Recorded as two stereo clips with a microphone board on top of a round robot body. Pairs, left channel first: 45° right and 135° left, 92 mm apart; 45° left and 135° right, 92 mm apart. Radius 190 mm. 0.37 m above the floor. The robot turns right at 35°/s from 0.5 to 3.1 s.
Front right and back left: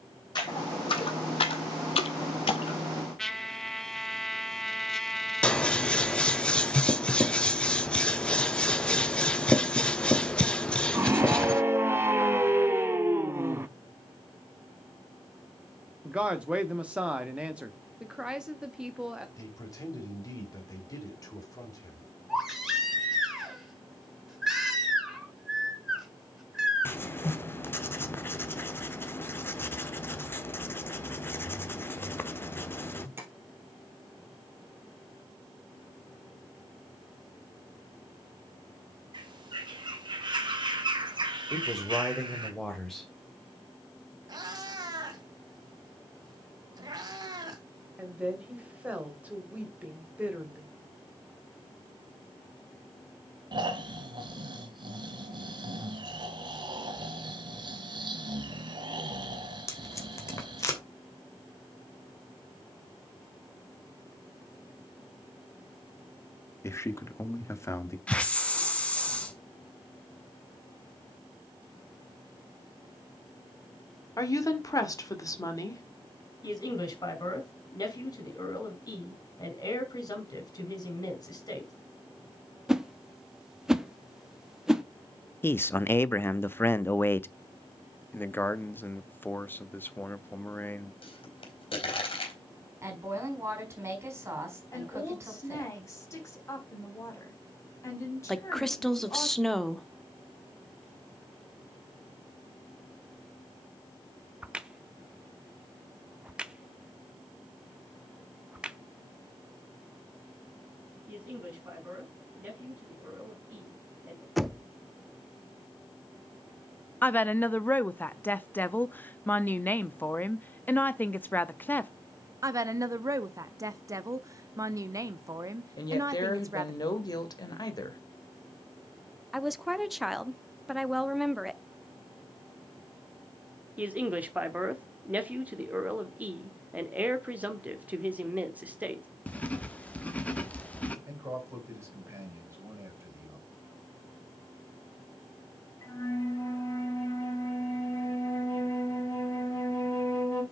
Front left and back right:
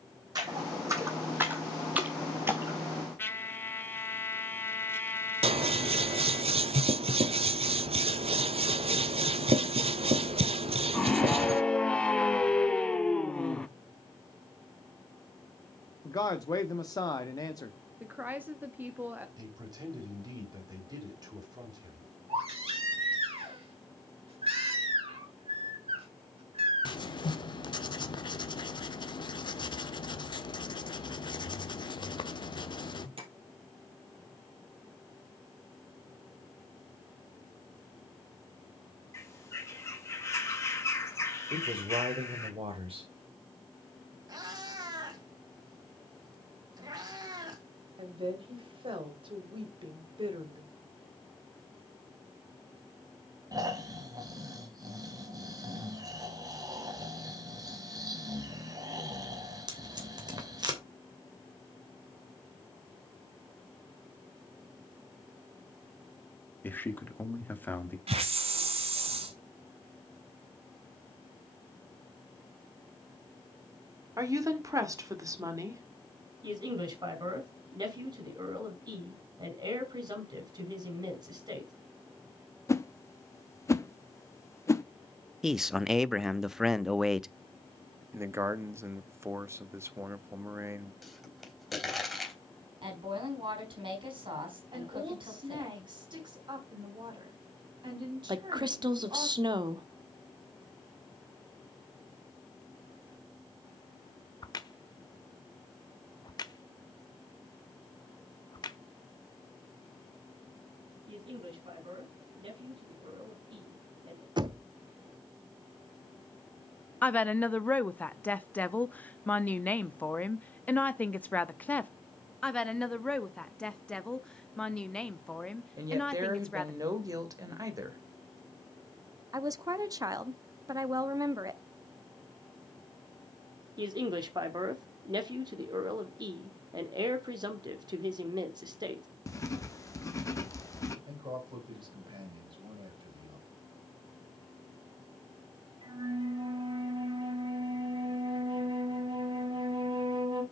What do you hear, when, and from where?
0.3 s footsteps: 85° right, 2 m; by 2.8 s 75° right, 0.7 m
3.2 s a trumpet: 35° left, 1.0 m
5.4 s scissors: 125° right, 0.7 m
10.9 s a scream: 110° left, 0.8 m
16.1 s a man speaking: 65° left, 1.2 m
18.0 s a woman speaking: 160° right, 1.4 m
19.4 s a man speaking: 95° right, 4 m
22.3 s a baby crying: 140° right, 4.5 m
26.9 s writing: 20° left, 1.1 m
33.2 s tapping: 160° right, 2.5 m
39.1 s a bird: 100° left, 2 m
41.5 s a man speaking: 130° right, 2 m
44.3 s a cat meowing: straight behind, 2 m
48.0 s a woman speaking: 150° right, 3 m
53.5 s snoring: 175° left, 1.4 m
59.7 s tape being pulled: 100° right, 3 m
66.6 s a man speaking: 10° right, 1.6 m
68.1 s a hiss: 125° right, 0.9 m
74.2 s a woman speaking: 90° right, 2 m
76.4 s a man speaking: 95° right, 4.5 m
82.7 s a whoosh: 55° left, 1.2 m
85.4 s a man speaking: 55° right, 0.8 m
88.1 s a man speaking: 100° right, 0.9 m
91.0 s a pop: 45° right, 3.5 m
92.8 s a woman speaking: 165° right, 5 m
94.7 s a woman speaking: 105° right, 4.5 m
98.3 s a woman speaking: 130° right, 1.5 m
104.4 s a crack: 60° left, 1.0 m
111.1 s a man speaking: 150° right, 4 m
114.4 s knocking: 135° right, 0.7 m
117.0 s a woman speaking: 5° right, 0.8 m
122.4 s a woman speaking: 120° left, 0.9 m
125.8 s a woman speaking: 85° right, 1.9 m
129.3 s a woman speaking: 140° right, 1.0 m
133.8 s a man speaking: 155° right, 1.9 m
139.3 s writing: 20° left, 1.6 m
141.1 s a man speaking: 165° right, 4.5 m
145.8 s a flute: 100° right, 5 m